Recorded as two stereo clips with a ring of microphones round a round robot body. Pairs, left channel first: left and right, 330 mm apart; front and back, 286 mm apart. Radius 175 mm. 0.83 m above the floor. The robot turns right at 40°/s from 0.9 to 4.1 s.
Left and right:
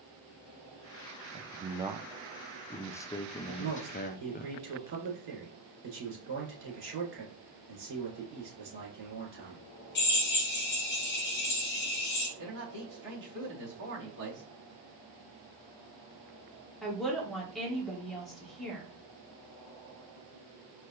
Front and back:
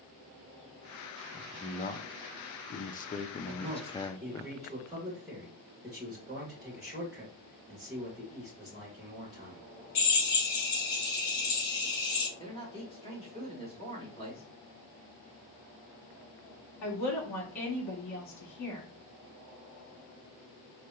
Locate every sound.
1.3 s a man speaking: 45° right, 0.5 m; by 4.5 s 65° left, 0.5 m
3.5 s a man speaking: 115° right, 2.5 m; by 9.6 s 90° right, 2.5 m
9.9 s a drill: 30° left, 1.2 m
12.4 s a man speaking: 70° right, 2.5 m
16.8 s a woman speaking: straight ahead, 1.7 m